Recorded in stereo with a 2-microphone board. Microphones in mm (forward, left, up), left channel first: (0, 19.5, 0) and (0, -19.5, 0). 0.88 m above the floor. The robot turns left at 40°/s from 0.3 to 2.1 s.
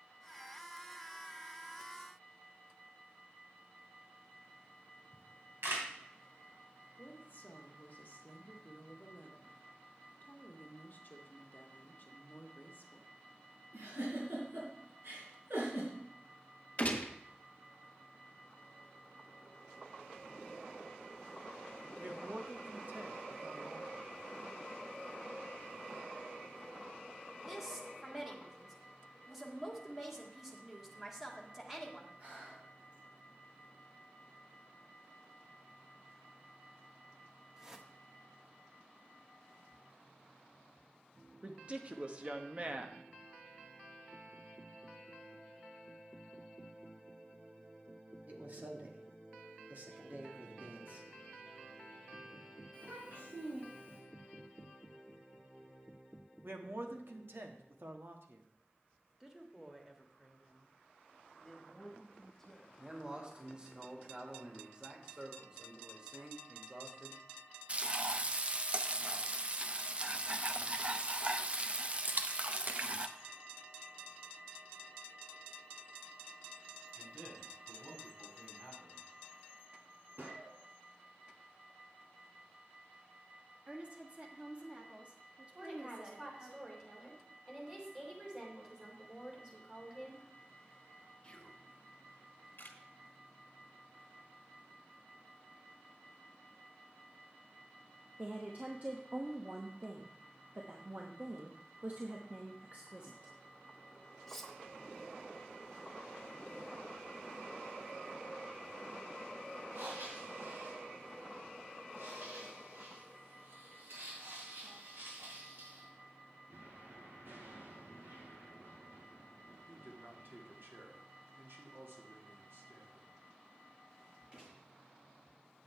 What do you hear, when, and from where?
5.1 s a camera shutter: 80° right, 3 m
7.0 s a woman speaking: 55° left (ahead or behind), 1.3 m
13.7 s a giggle: 85° right, 4 m
16.8 s a gunshot: 40° left (ahead or behind), 1.2 m
22.0 s a man speaking: 45° right (ahead or behind), 1.2 m
27.4 s a woman speaking: 10° right (ahead or behind), 1.9 m
32.2 s breathing: 45° right (ahead or behind), 6 m
37.6 s a whoosh: 15° right (ahead or behind), 1.0 m
41.4 s a woman speaking: 35° right (ahead or behind), 1.0 m
48.3 s a man speaking: 50° right (ahead or behind), 1.8 m
52.7 s a child speaking: 85° right, 6.5 m
56.4 s a man speaking: 70° right (ahead or behind), 1.2 m
59.2 s a woman speaking: 10° right (ahead or behind), 1.4 m
61.4 s a man speaking: 5° left (ahead or behind), 5.5 m
62.8 s a man speaking: 20° right (ahead or behind), 1.7 m
67.7 s frying: 35° right (ahead or behind), 0.6 m
72.1 s a splash: 50° right (ahead or behind), 0.7 m
77.0 s a man speaking: 70° right (ahead or behind), 6.5 m
80.2 s a gunshot: 55° right (ahead or behind), 3.5 m
83.7 s a woman speaking: 30° right (ahead or behind), 1.7 m
85.5 s a woman speaking: 20° right (ahead or behind), 3.5 m
91.2 s whispering: 25° left (ahead or behind), 0.6 m
92.6 s a camera shutter: 65° left (ahead or behind), 1.4 m
98.2 s a woman speaking: 45° right (ahead or behind), 1.0 m
104.3 s cutlery clinking: 5° left (ahead or behind), 0.9 m
109.7 s breathing: 85° right, 4 m
116.5 s an explosion: 85° right, 6 m
119.7 s a man speaking: 70° right (ahead or behind), 1.8 m
124.3 s a gunshot: 25° right (ahead or behind), 5.5 m